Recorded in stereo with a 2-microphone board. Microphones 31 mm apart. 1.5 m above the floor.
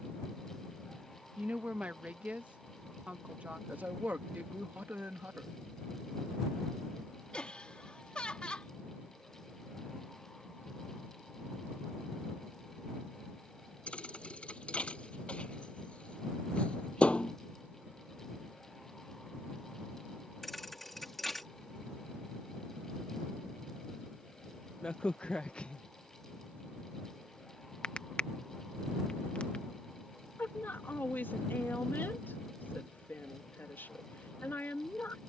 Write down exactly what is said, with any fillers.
You know where my rig is, Uncle John? As I worked, it grew hotter and hotter. Knuckle cracking. That's not always an ailment, said Fanny pettishly, and I am not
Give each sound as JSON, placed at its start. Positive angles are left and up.
{"t": 1.4, "sound": "a woman speaking", "side_deg": -45}
{"t": 3.7, "sound": "a man speaking", "side_deg": -60}
{"t": 7.3, "sound": "laughter", "side_deg": 30}
{"t": 13.9, "sound": "a thud", "side_deg": 35}
{"t": 20.4, "sound": "a thud", "side_deg": 5}
{"t": 24.8, "sound": "a crack", "side_deg": 30}
{"t": 30.4, "sound": "a woman speaking", "side_deg": 80}